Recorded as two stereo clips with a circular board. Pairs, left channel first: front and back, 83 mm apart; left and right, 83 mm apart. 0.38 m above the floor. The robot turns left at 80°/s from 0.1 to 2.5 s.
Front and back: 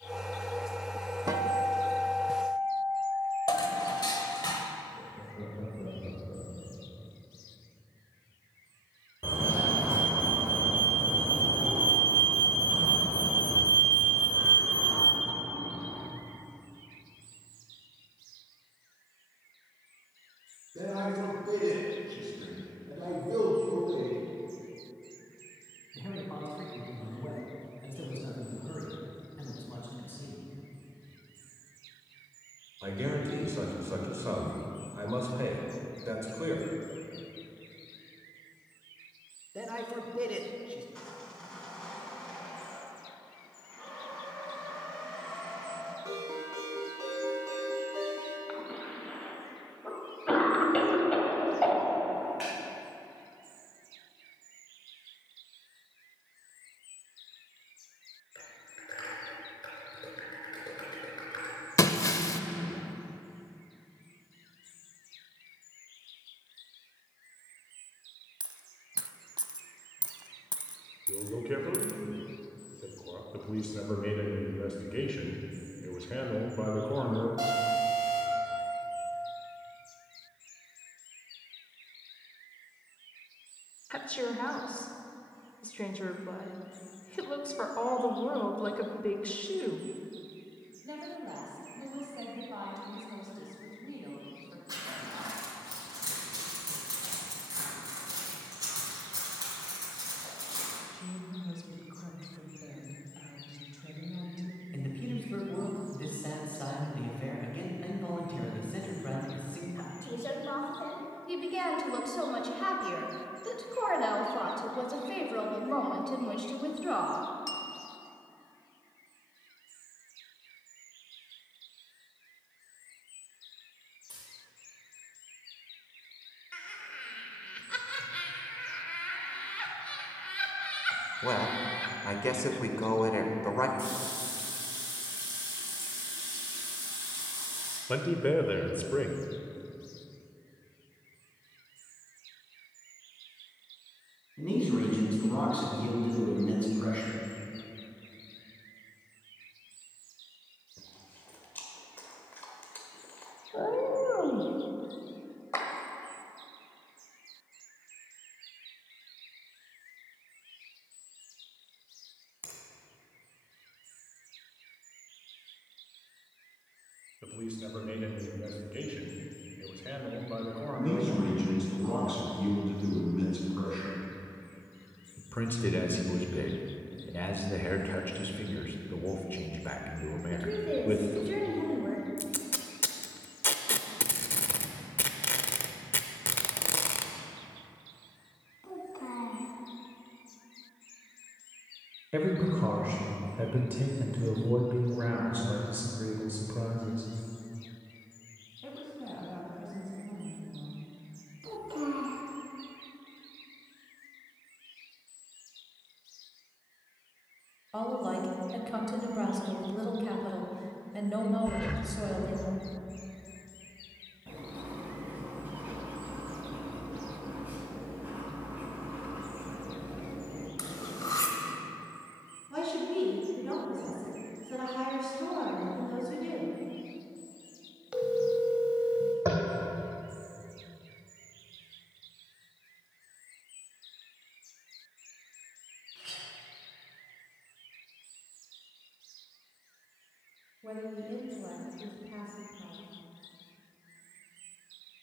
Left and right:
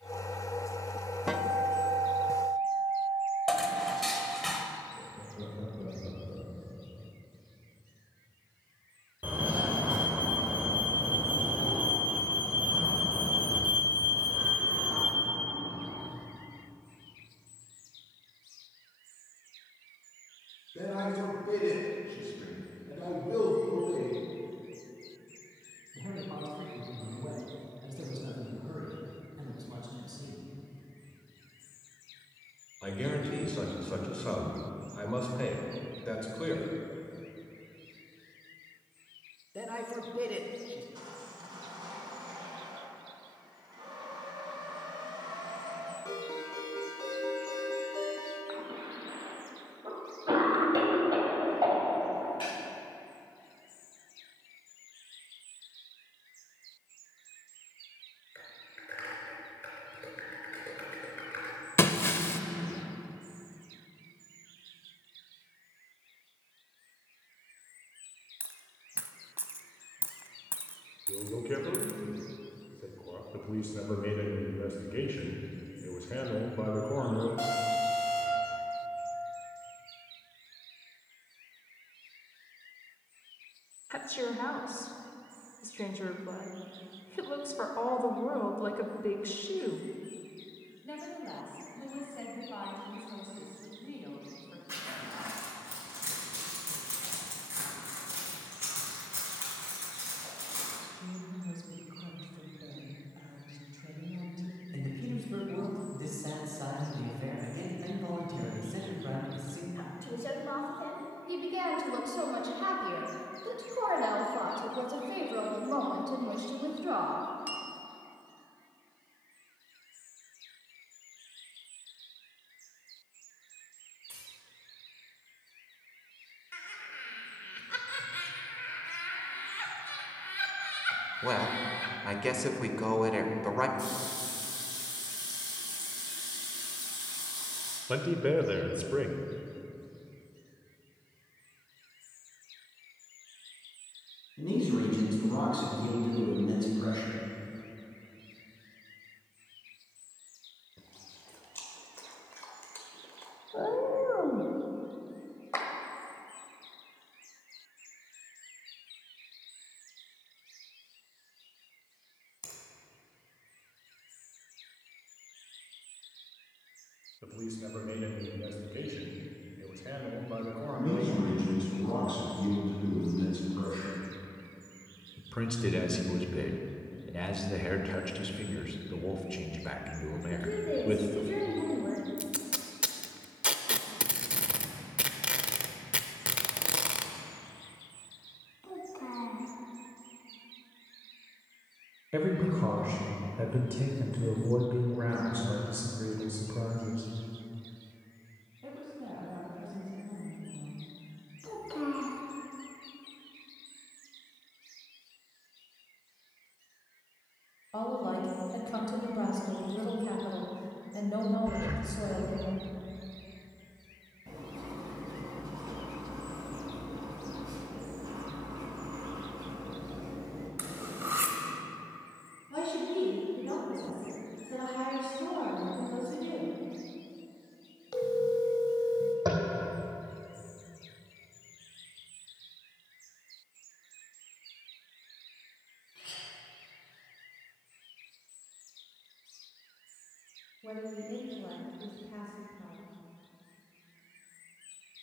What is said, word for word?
Then I forbid it, she screamed, and I will be obeyed. The hermit followed quickly to run away, as there was nothing to hurry, and there was much to see. I guarantee such and such a sum. I must pay it. That's clear. Then I forbid it, she screamed. You'll go carefully, said Cora. The police never made any investigation. It was handled by the coroner. That's your house, the stranger replied. It looks for all the world like a big shoe. Nevertheless, Louis said goodbye to his hostess with real In the Petersburg world, this sad side of the affair again involuntarily centered around his signal. To a certain often, he began to look so much happier that Coronel thought it was a favorable moment in which to withdraw. Well, I guess if we go at it the right... Plenty bear there in spring. In these regions, the rocks have yielded to immense pressure. The police never made any investigation. It was handled by the coroner. In these regions, the rocks have yielded to immense pressure. The prince did as he was bid, and as the hair touched his fingers, the wolf changed back into a mare. With the journey homeward. Every precaution had been taken to avoid being roused by disagreeable surprises. All alike had come to Nebraska with little capital and no knowledge of the soil they owned. Why should we, who don't possess it, set a higher score than those who do? Whether the intellect is passive power.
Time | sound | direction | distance
1.3 | a guitar | 175° right | 0.6 m
3.5 | dishes clattering | straight ahead | 1.1 m
5.0 | laughter | 55° right | 3.5 m
9.2 | a fire alarm | 145° right | 2.5 m
20.8 | a man speaking | 145° left | 3.5 m
25.9 | a man speaking | 65° right | 3 m
32.8 | a man speaking | 160° left | 1.7 m
39.5 | a man speaking | 130° right | 1.1 m
41.0 | sawing | 80° right | 3 m
46.0 | a ringtone | 130° left | 2 m
48.5 | a cough | 75° right | 2.5 m
52.4 | a snare drum | 90° left | 4.5 m
58.4 | typing on a keyboard | 30° left | 3.5 m
61.8 | breaking glass | 35° left | 0.5 m
68.4 | a dropped coin | 155° right | 0.6 m
71.1 | a man speaking | 125° left | 1.0 m
73.3 | a man speaking | 70° left | 0.9 m
77.4 | an alarm | 145° left | 3.5 m
83.9 | a woman speaking | 55° left | 0.9 m
90.8 | a woman speaking | 150° left | 2.5 m
94.7 | a zipper | 145° right | 3 m
100.9 | a woman speaking | 100° right | 1.9 m
104.7 | a man speaking | 70° right | 2.5 m
109.8 | a woman speaking | 45° left | 1.9 m
111.3 | a woman speaking | 85° right | 1.3 m
117.5 | a bell | 30° right | 1.0 m
124.1 | a dropped coin | 150° right | 4 m
126.5 | laughter | 55° left | 1.5 m
131.2 | a man speaking | 5° right | 0.9 m
133.8 | a running tap | 120° left | 3.5 m
137.9 | a man speaking | 40° right | 0.8 m
144.4 | a man speaking | 70° left | 3.5 m
150.8 | chewing | 50° left | 1.5 m
153.5 | a cat meowing | 40° left | 0.8 m
155.5 | a clap | 45° left | 1.3 m
162.4 | a finger snap | 115° left | 2 m
167.2 | a man speaking | 110° right | 1.6 m
170.7 | a man speaking | 95° left | 4.5 m
175.2 | a man speaking | 20° left | 1.1 m
180.3 | a woman speaking | 100° left | 1.5 m
182.2 | tape being pulled | 30° right | 0.6 m
188.6 | a child speaking | 45° left | 2.0 m
192.1 | a man speaking | 130° right | 1.1 m
198.6 | a woman speaking | 95° right | 3 m
201.4 | a child speaking | 170° left | 3 m
207.7 | a woman speaking | 90° left | 1.9 m
211.5 | breathing | 75° right | 1.0 m
214.3 | writing | 115° right | 2 m
220.6 | cutlery clinking | 35° right | 1.3 m
222.5 | a woman speaking | 85° left | 4 m
227.9 | a phone ringing | 105° left | 1.2 m
229.2 | tapping | 120° right | 3.5 m
235.9 | a clink | 95° left | 3.5 m
240.6 | a woman speaking | 125° left | 1.4 m